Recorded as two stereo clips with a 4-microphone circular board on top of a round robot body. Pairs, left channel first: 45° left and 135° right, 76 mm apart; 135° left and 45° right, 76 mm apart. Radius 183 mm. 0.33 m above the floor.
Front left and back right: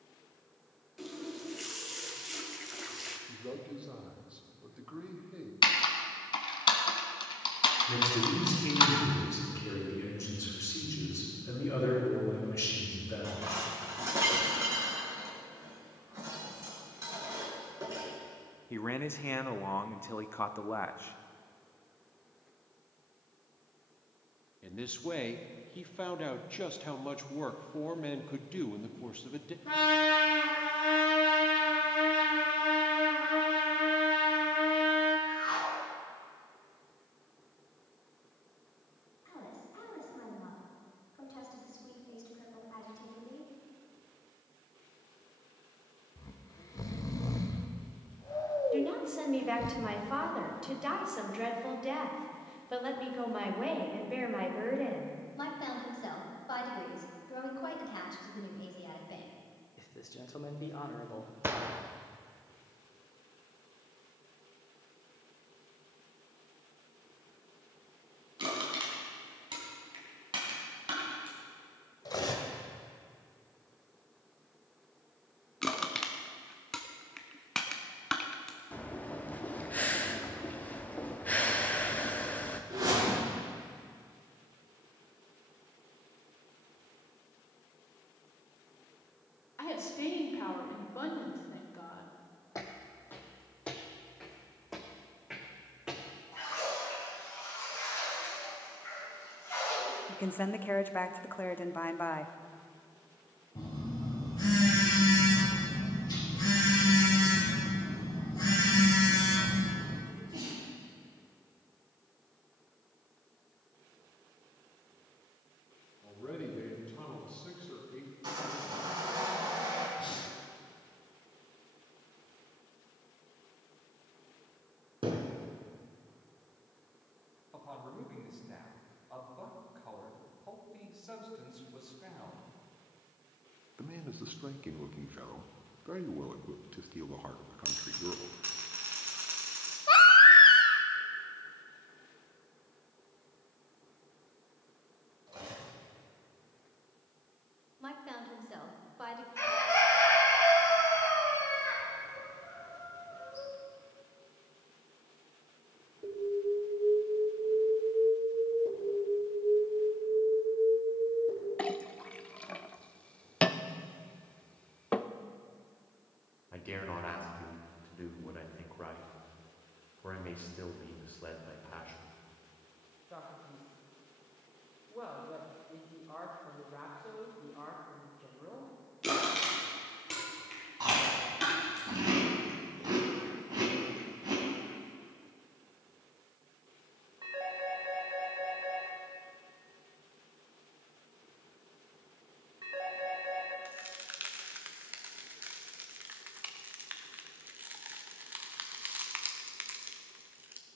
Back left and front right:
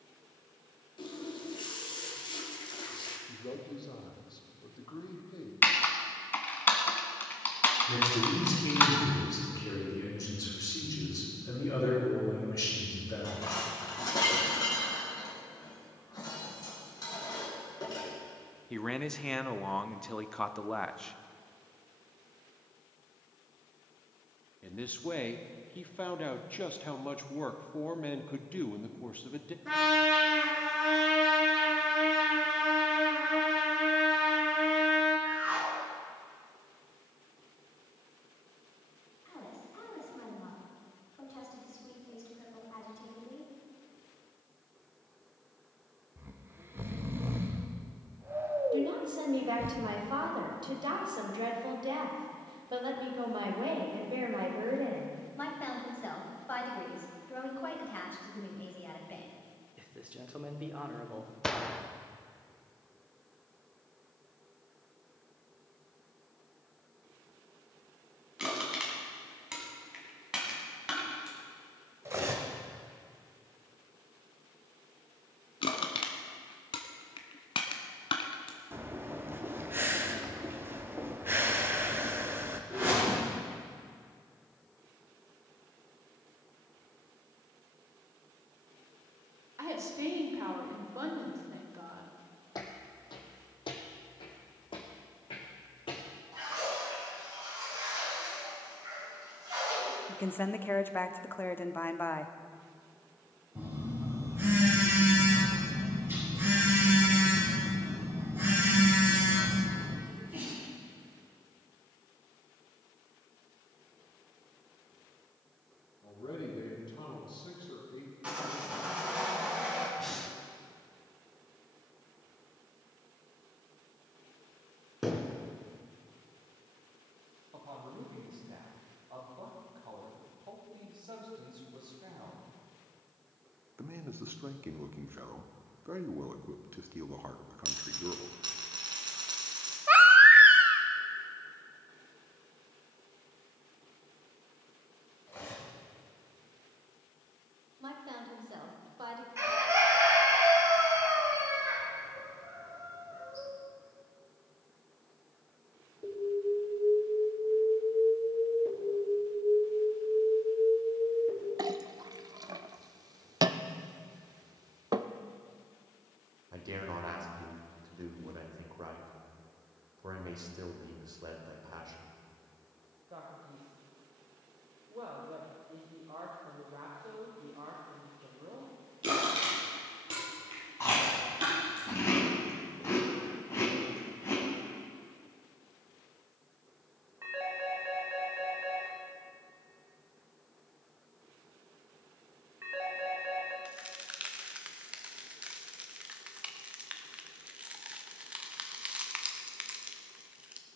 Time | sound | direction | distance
1.0 | a running tap | 135° left | 1.8 m
3.3 | a man speaking | 150° left | 2 m
5.6 | typing on a keyboard | 65° left | 1.1 m
7.9 | a man speaking | 95° left | 5.5 m
13.2 | dishes clattering | 175° left | 3.5 m
18.7 | a man speaking | 60° left | 0.9 m
24.6 | a man speaking | 95° left | 1.1 m
29.6 | a trumpet | 40° left | 3.5 m
35.2 | a whoosh | 25° left | 1.9 m
39.2 | a woman speaking | 80° left | 5.5 m
46.2 | snoring | 10° left | 1.1 m
48.7 | a woman speaking | 55° right | 2.5 m
55.3 | a woman speaking | 70° left | 2.5 m
59.8 | a man speaking | 25° left | 1.8 m
61.4 | a gunshot | 150° right | 1.3 m
68.4 | crushing | 125° right | 3 m
72.0 | cutlery clinking | 10° left | 1.6 m
75.6 | crushing | 130° left | 0.7 m
78.7 | breathing | 10° right | 1.2 m
82.7 | a whoosh | 105° right | 7 m
89.6 | a woman speaking | 5° right | 2.5 m
92.5 | footsteps | 95° left | 1.2 m
96.3 | a splash | 10° right | 4.5 m
100.1 | a woman speaking | 90° left | 0.9 m
103.5 | a phone buzzing | 10° left | 6.5 m
110.0 | a sneeze | 110° right | 5.5 m
116.0 | a man speaking | 120° left | 3.5 m
118.2 | sawing | 120° right | 5.5 m
120.0 | breathing | 50° left | 1.4 m
125.0 | a thud | 130° right | 2 m
127.5 | a man speaking | 50° right | 3 m
133.8 | a man speaking | 80° right | 1.1 m
137.7 | a dropped coin | 75° right | 1.2 m
139.9 | a baby crying | 25° left | 0.7 m
145.3 | cutlery clinking | 165° right | 3 m
147.8 | a woman speaking | 60° right | 1.9 m
149.4 | a bird | straight ahead | 2 m
156.0 | an alarm | 155° right | 6 m
161.6 | a clink | 30° right | 0.7 m
166.5 | a man speaking | 25° right | 2 m
173.1 | a man speaking | 45° right | 1.9 m
179.0 | crushing | 40° right | 4.5 m
180.8 | chewing | 170° right | 3 m
187.2 | a phone ringing | 105° right | 2 m
193.7 | a crack | 100° right | 1.5 m